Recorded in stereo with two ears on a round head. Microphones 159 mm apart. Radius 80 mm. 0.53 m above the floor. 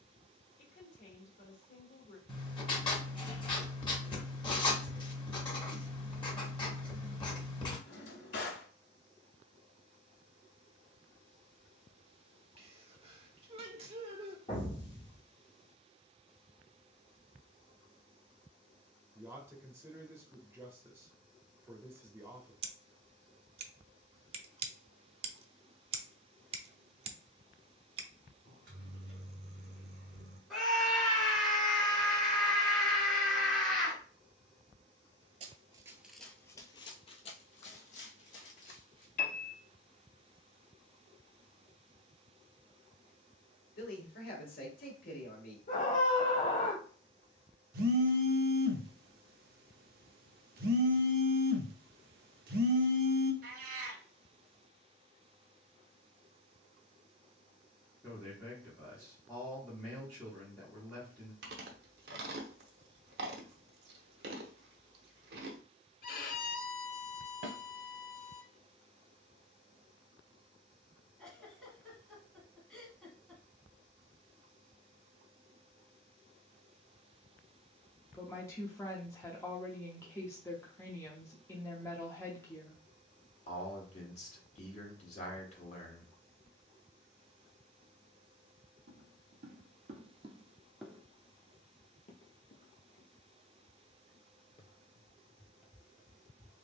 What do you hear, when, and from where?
0.6 s a woman speaking: 50° left (ahead or behind), 1.8 m
2.3 s writing: 30° left (ahead or behind), 1.0 m
7.9 s a drawer: 70° left (ahead or behind), 1.1 m
12.6 s a sneeze: 35° right (ahead or behind), 0.9 m
14.5 s an explosion: 30° left (ahead or behind), 1.5 m
19.1 s a man speaking: 15° right (ahead or behind), 0.8 m
22.6 s scissors: 35° right (ahead or behind), 0.6 m
28.4 s a microwave: 65° right (ahead or behind), 1.8 m
30.5 s a scream: 5° right (ahead or behind), 1.6 m
35.4 s running footsteps: 40° right (ahead or behind), 0.6 m; by 39.1 s 50° left (ahead or behind), 1.8 m
39.2 s a piano: 50° left (ahead or behind), 1.9 m
43.8 s a man speaking: 55° left (ahead or behind), 1.4 m
45.7 s a scream: 50° left (ahead or behind), 1.4 m
47.7 s a phone buzzing: 60° right (ahead or behind), 0.6 m
53.4 s a cat meowing: 55° right (ahead or behind), 1.6 m
58.0 s a man speaking: 5° right (ahead or behind), 1.5 m
61.4 s chewing: 65° right (ahead or behind), 0.9 m
66.0 s a violin: 55° left (ahead or behind), 0.7 m
67.4 s a snare drum: 75° right (ahead or behind), 0.7 m
71.2 s a giggle: 5° left (ahead or behind), 1.2 m
78.1 s a woman speaking: 15° left (ahead or behind), 0.7 m
83.5 s a man speaking: 40° left (ahead or behind), 1.5 m
88.9 s footsteps: 65° right (ahead or behind), 1.1 m; by 93.1 s 50° left (ahead or behind), 1.4 m
94.6 s running footsteps: 35° left (ahead or behind), 0.7 m; by 96.7 s 20° right (ahead or behind), 1.2 m